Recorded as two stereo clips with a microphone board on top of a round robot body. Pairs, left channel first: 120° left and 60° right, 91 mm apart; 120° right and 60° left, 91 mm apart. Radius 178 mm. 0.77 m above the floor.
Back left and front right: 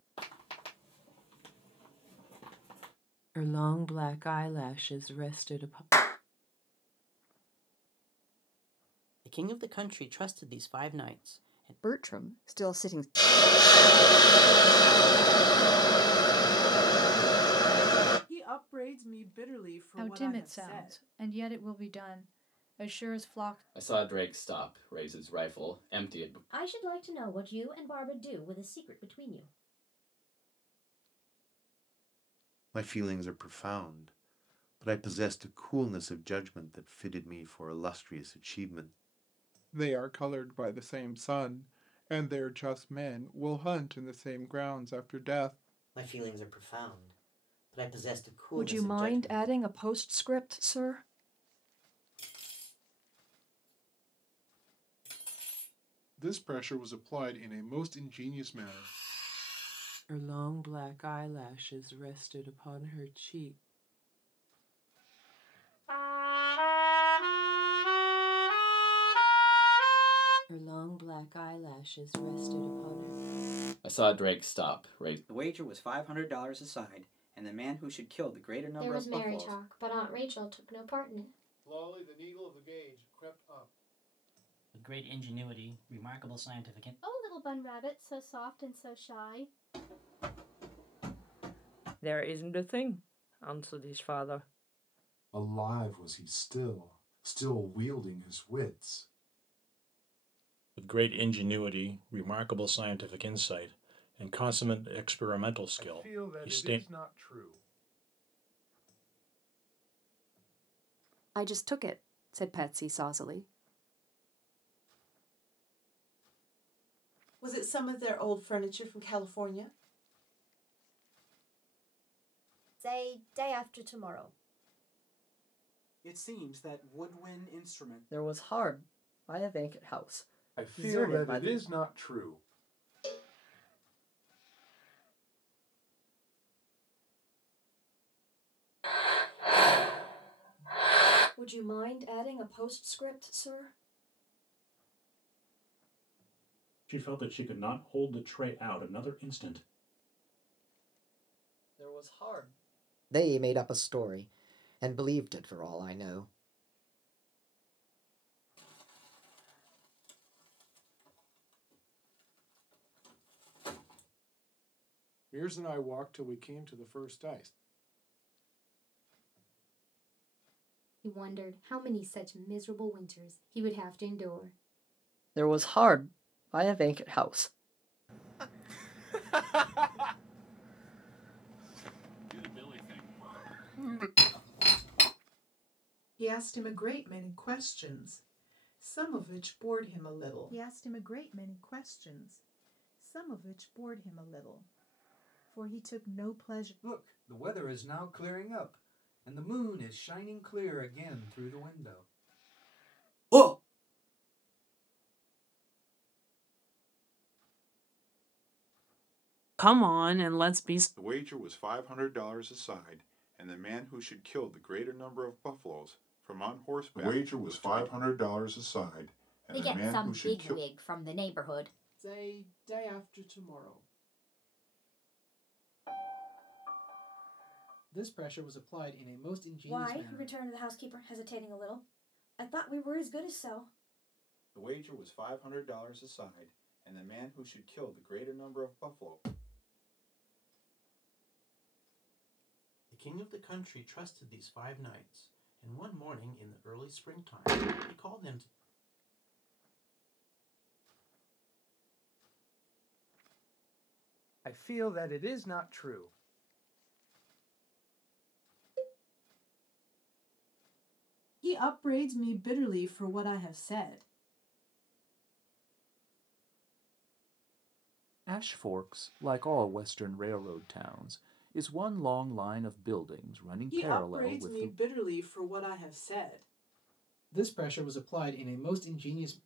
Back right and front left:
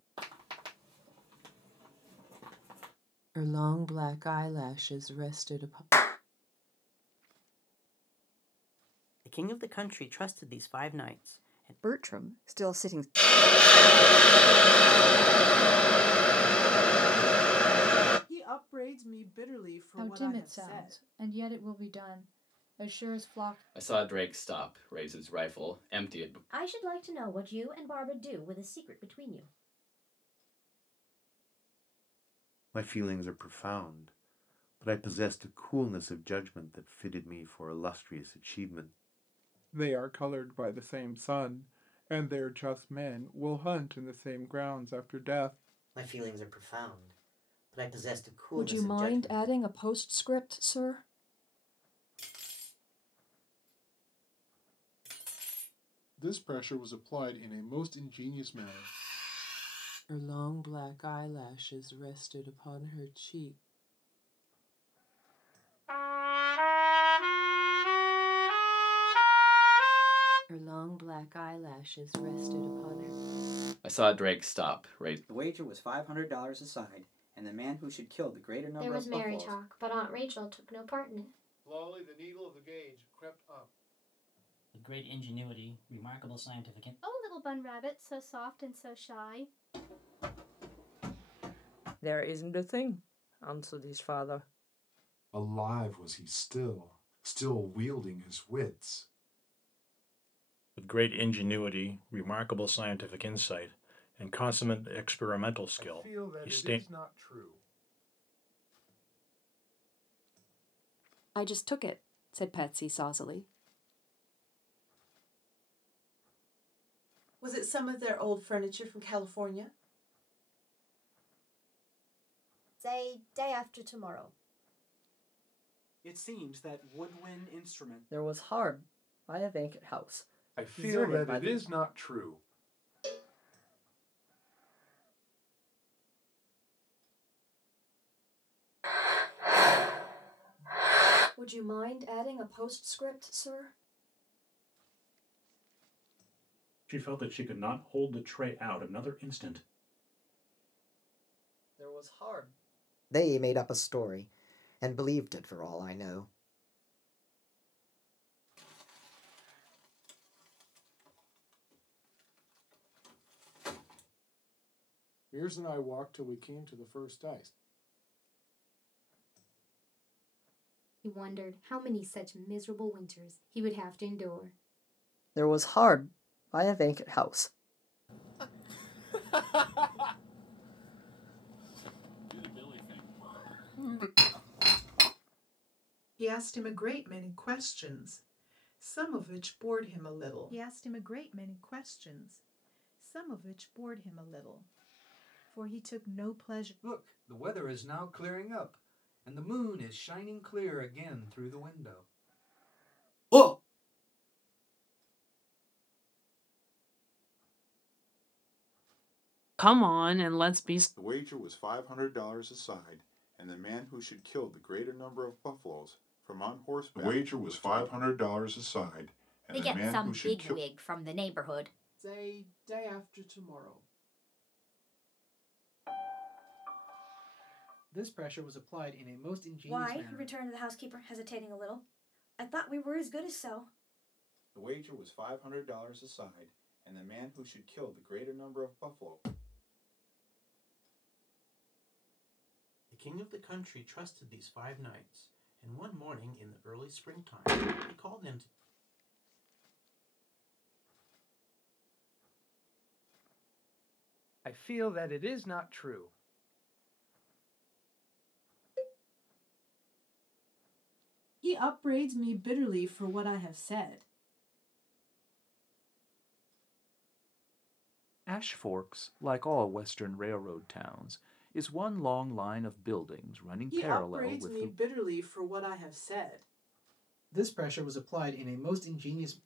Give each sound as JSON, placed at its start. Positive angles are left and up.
{"t": 0.2, "sound": "footsteps", "azimuth_deg": 100, "distance_m": 2.0}
{"t": 3.4, "sound": "a woman speaking", "azimuth_deg": 55, "distance_m": 0.8}
{"t": 5.9, "sound": "a clap", "azimuth_deg": 180, "distance_m": 0.7}
{"t": 9.2, "sound": "a man speaking", "azimuth_deg": -55, "distance_m": 0.7}
{"t": 11.8, "sound": "a woman speaking", "azimuth_deg": 100, "distance_m": 0.5}
{"t": 13.2, "sound": "a hiss", "azimuth_deg": 160, "distance_m": 0.8}
{"t": 18.3, "sound": "a woman speaking", "azimuth_deg": -175, "distance_m": 1.3}
{"t": 20.0, "sound": "a woman speaking", "azimuth_deg": 25, "distance_m": 0.9}
{"t": 23.8, "sound": "a man speaking", "azimuth_deg": 155, "distance_m": 2.0}
{"t": 26.5, "sound": "a woman speaking", "azimuth_deg": 135, "distance_m": 1.4}
{"t": 32.7, "sound": "a man speaking", "azimuth_deg": -155, "distance_m": 0.8}
{"t": 39.7, "sound": "a woman speaking", "azimuth_deg": 25, "distance_m": 0.8}
{"t": 46.0, "sound": "a man speaking", "azimuth_deg": 105, "distance_m": 2.5}
{"t": 48.6, "sound": "a woman speaking", "azimuth_deg": -140, "distance_m": 0.6}
{"t": 52.2, "sound": "cutlery clinking", "azimuth_deg": 150, "distance_m": 2.5}
{"t": 56.2, "sound": "a man speaking", "azimuth_deg": -145, "distance_m": 0.9}
{"t": 58.6, "sound": "cutlery clinking", "azimuth_deg": 140, "distance_m": 2.5}
{"t": 60.1, "sound": "a woman speaking", "azimuth_deg": -130, "distance_m": 1.0}
{"t": 65.9, "sound": "a trumpet", "azimuth_deg": 140, "distance_m": 2.5}
{"t": 70.5, "sound": "a woman speaking", "azimuth_deg": 135, "distance_m": 0.9}
{"t": 72.1, "sound": "a microwave", "azimuth_deg": 65, "distance_m": 0.6}
{"t": 73.8, "sound": "a man speaking", "azimuth_deg": 140, "distance_m": 0.9}
{"t": 75.3, "sound": "a man speaking", "azimuth_deg": 25, "distance_m": 1.0}
{"t": 78.8, "sound": "a woman speaking", "azimuth_deg": 140, "distance_m": 2.5}
{"t": 81.7, "sound": "a man speaking", "azimuth_deg": 145, "distance_m": 2.5}
{"t": 84.7, "sound": "a man speaking", "azimuth_deg": -130, "distance_m": 1.6}
{"t": 87.0, "sound": "a woman speaking", "azimuth_deg": 155, "distance_m": 1.5}
{"t": 89.7, "sound": "running footsteps", "azimuth_deg": -150, "distance_m": 1.2}
{"t": 92.0, "sound": "a woman speaking", "azimuth_deg": -170, "distance_m": 0.5}
{"t": 95.3, "sound": "a man speaking", "azimuth_deg": 155, "distance_m": 2.5}
{"t": 100.8, "sound": "a man speaking", "azimuth_deg": -50, "distance_m": 0.7}
{"t": 105.8, "sound": "a man speaking", "azimuth_deg": 15, "distance_m": 1.3}
{"t": 111.3, "sound": "a woman speaking", "azimuth_deg": -100, "distance_m": 0.6}
{"t": 117.4, "sound": "a woman speaking", "azimuth_deg": 95, "distance_m": 2.0}
{"t": 122.8, "sound": "a woman speaking", "azimuth_deg": 5, "distance_m": 1.3}
{"t": 126.0, "sound": "a man speaking", "azimuth_deg": 165, "distance_m": 1.8}
{"t": 128.1, "sound": "a man speaking", "azimuth_deg": 95, "distance_m": 0.9}
{"t": 130.6, "sound": "a man speaking", "azimuth_deg": 155, "distance_m": 1.8}
{"t": 133.0, "sound": "a cowbell", "azimuth_deg": 95, "distance_m": 1.5}
{"t": 138.8, "sound": "breathing", "azimuth_deg": 120, "distance_m": 1.3}
{"t": 141.4, "sound": "a woman speaking", "azimuth_deg": 110, "distance_m": 2.0}
{"t": 146.9, "sound": "a man speaking", "azimuth_deg": 130, "distance_m": 1.9}
{"t": 151.8, "sound": "a man speaking", "azimuth_deg": 110, "distance_m": 2.5}
{"t": 153.1, "sound": "a man speaking", "azimuth_deg": -75, "distance_m": 0.8}
{"t": 158.6, "sound": "crumpling", "azimuth_deg": 145, "distance_m": 1.8}
{"t": 165.3, "sound": "a man speaking", "azimuth_deg": -155, "distance_m": 1.3}
{"t": 171.0, "sound": "a woman speaking", "azimuth_deg": 0, "distance_m": 1.0}
{"t": 175.4, "sound": "a man speaking", "azimuth_deg": -130, "distance_m": 0.6}
{"t": 178.1, "sound": "laughter", "azimuth_deg": -145, "distance_m": 0.7}
{"t": 184.2, "sound": "breaking glass", "azimuth_deg": 110, "distance_m": 1.8}
{"t": 186.2, "sound": "a woman speaking", "azimuth_deg": 155, "distance_m": 2.5}
{"t": 190.5, "sound": "a woman speaking", "azimuth_deg": 155, "distance_m": 0.9}
{"t": 196.8, "sound": "a man speaking", "azimuth_deg": 155, "distance_m": 2.5}
{"t": 203.3, "sound": "a shout", "azimuth_deg": -65, "distance_m": 0.7}
{"t": 209.6, "sound": "a woman speaking", "azimuth_deg": -5, "distance_m": 0.6}
{"t": 211.0, "sound": "a man speaking", "azimuth_deg": -140, "distance_m": 1.2}
{"t": 216.9, "sound": "a man speaking", "azimuth_deg": 160, "distance_m": 2.0}
{"t": 219.5, "sound": "a woman speaking", "azimuth_deg": 150, "distance_m": 1.1}
{"t": 222.0, "sound": "a woman speaking", "azimuth_deg": 100, "distance_m": 1.7}
{"t": 225.9, "sound": "a piano", "azimuth_deg": 145, "distance_m": 2.0}
{"t": 227.9, "sound": "a man speaking", "azimuth_deg": 135, "distance_m": 1.5}
{"t": 229.7, "sound": "a woman speaking", "azimuth_deg": 155, "distance_m": 1.8}
{"t": 234.6, "sound": "a man speaking", "azimuth_deg": 90, "distance_m": 2.0}
{"t": 239.2, "sound": "a thud", "azimuth_deg": 180, "distance_m": 1.6}
{"t": 242.9, "sound": "a man speaking", "azimuth_deg": 90, "distance_m": 2.5}
{"t": 247.5, "sound": "a gunshot", "azimuth_deg": -5, "distance_m": 0.8}
{"t": 254.4, "sound": "a man speaking", "azimuth_deg": 165, "distance_m": 0.9}
{"t": 258.8, "sound": "a cowbell", "azimuth_deg": -20, "distance_m": 0.7}
{"t": 261.4, "sound": "a woman speaking", "azimuth_deg": 80, "distance_m": 2.0}
{"t": 268.3, "sound": "a man speaking", "azimuth_deg": -40, "distance_m": 0.6}
{"t": 273.7, "sound": "a woman speaking", "azimuth_deg": 105, "distance_m": 2.0}
{"t": 277.3, "sound": "a man speaking", "azimuth_deg": 115, "distance_m": 1.8}